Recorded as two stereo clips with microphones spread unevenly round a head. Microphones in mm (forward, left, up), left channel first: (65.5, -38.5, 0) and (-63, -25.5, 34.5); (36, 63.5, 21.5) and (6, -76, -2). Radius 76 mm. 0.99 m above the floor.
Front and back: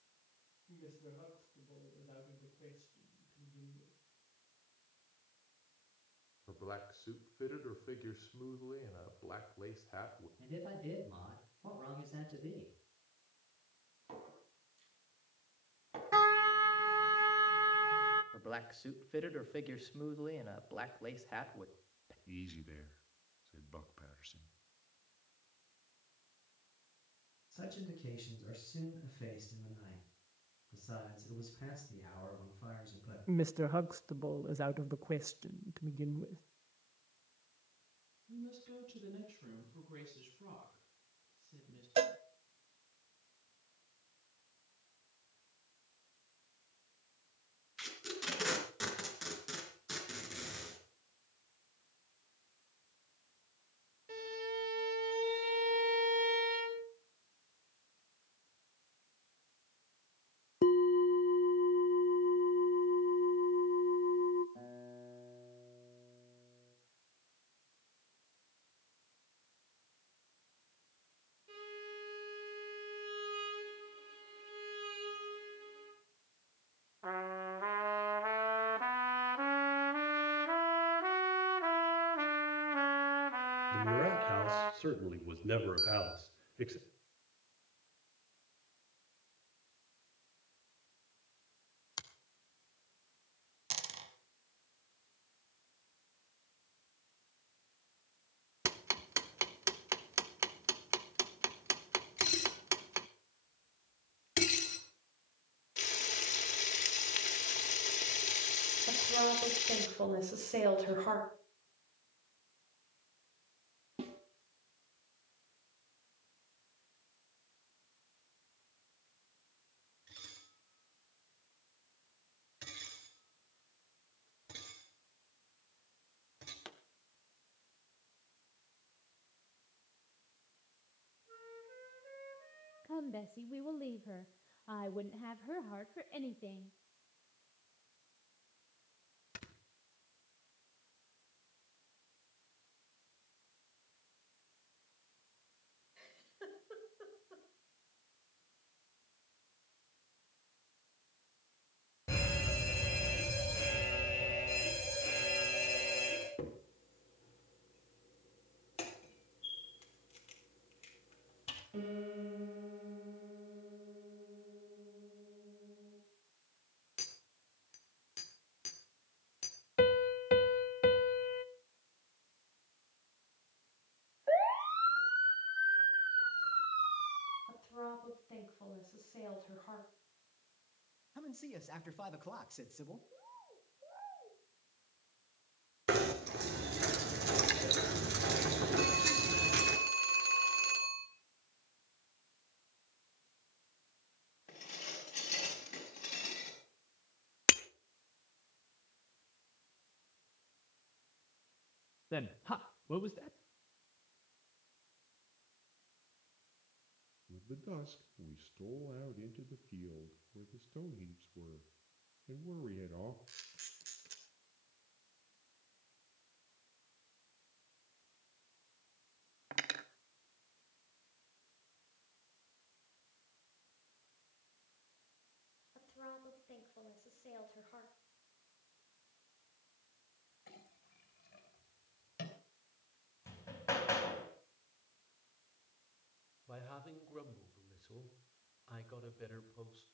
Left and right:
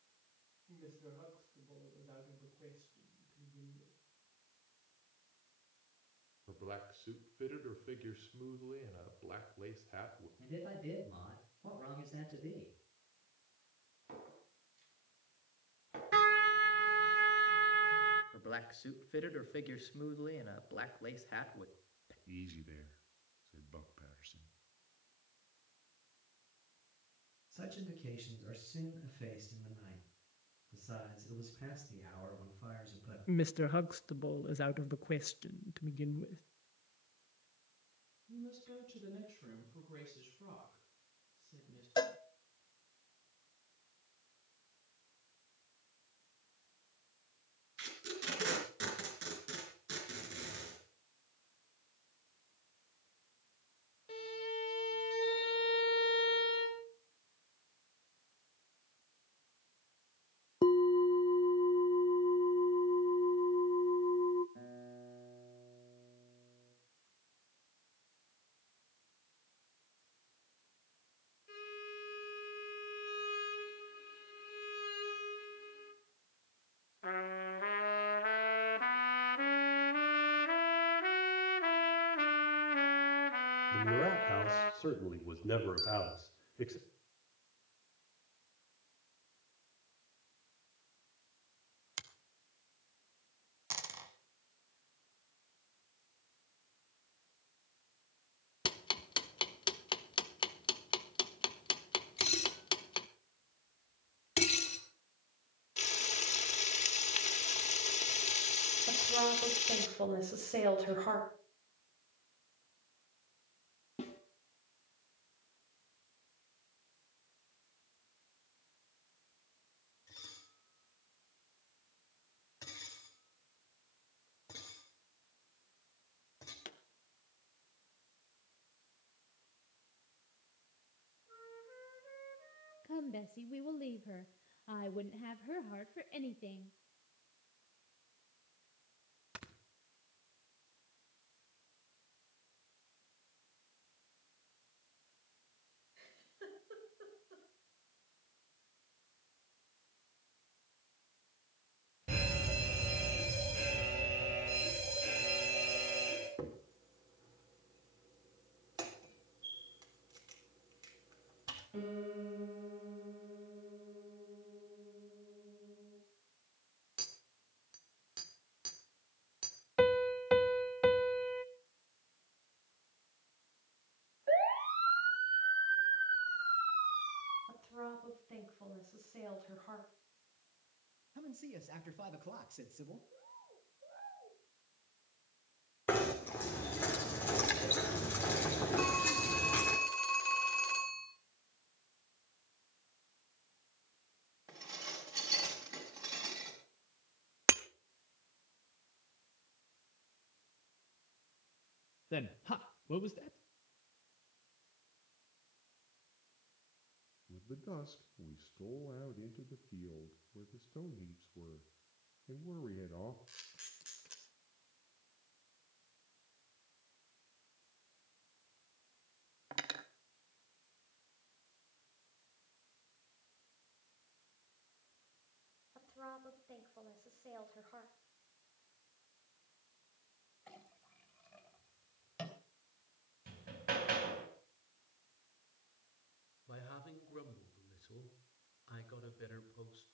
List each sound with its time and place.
0.7 s a woman speaking: 45° right, 8.5 m
6.5 s a man speaking: 70° right, 2.5 m
10.4 s a man speaking: 140° right, 9 m
14.1 s a clink: 145° right, 5 m
16.1 s a trumpet: 130° right, 1.0 m
18.3 s a man speaking: 80° left, 1.8 m
22.3 s a man speaking: 90° right, 1.7 m
27.5 s a man speaking: 65° right, 9.5 m
33.3 s a woman speaking: 100° left, 0.5 m
38.3 s a woman speaking: 150° right, 9 m
42.0 s a cowbell: 135° left, 0.6 m
47.8 s tape being pulled: 100° right, 4.5 m
54.1 s a violin: 135° left, 3 m
60.6 s a bell: 15° left, 0.7 m
64.5 s a guitar: 125° right, 4 m
71.5 s a violin: 115° left, 2.5 m
77.0 s a trumpet: 105° left, 0.9 m
83.7 s a man speaking: 150° left, 3 m
85.8 s a bell: 100° right, 2.5 m
92.0 s a finger snap: 65° right, 1.0 m
93.7 s a dropped coin: straight behind, 1.4 m
98.7 s ticking: 95° left, 0.6 m
102.2 s dishes clattering: 30° left, 1.8 m
105.8 s frying: 40° left, 1.8 m
108.9 s a woman speaking: 155° right, 6 m
114.0 s a snare drum: 125° left, 1.2 m
120.1 s dishes clattering: 150° left, 3 m
126.7 s a pop: 90° left, 0.9 m
131.3 s a flute: 170° right, 4 m
132.8 s a woman speaking: 50° left, 0.7 m
139.3 s snoring: 20° right, 1.4 m
146.0 s a giggle: 100° right, 4 m
152.1 s a fire alarm: 70° right, 8.5 m
156.4 s a crack: 40° right, 3.5 m
161.7 s a piano: 150° right, 6 m
167.0 s a clink: 45° right, 1.7 m
169.8 s a piano: 10° right, 1.1 m
174.3 s a siren: 110° right, 3.5 m; by 177.4 s 140° right, 5.5 m
177.5 s a woman speaking: 60° right, 9 m
181.2 s a man speaking: 85° right, 2.5 m
183.1 s a bird: 115° right, 2.5 m
185.9 s knocking: 155° left, 2.5 m
188.8 s a phone ringing: 165° left, 3 m
194.5 s dishes clattering: 35° right, 5 m
197.5 s breaking glass: 25° right, 0.5 m
202.1 s a man speaking: 55° left, 0.6 m
207.3 s a man speaking: 140° left, 1.0 m
213.3 s a camera shutter: 175° left, 3 m
219.5 s cutlery clinking: 165° right, 0.6 m
225.8 s a woman speaking: 40° right, 5 m
230.5 s a clink: 5° right, 3 m
233.3 s hammering: 75° right, 3.5 m
236.5 s a man speaking: 80° left, 2.5 m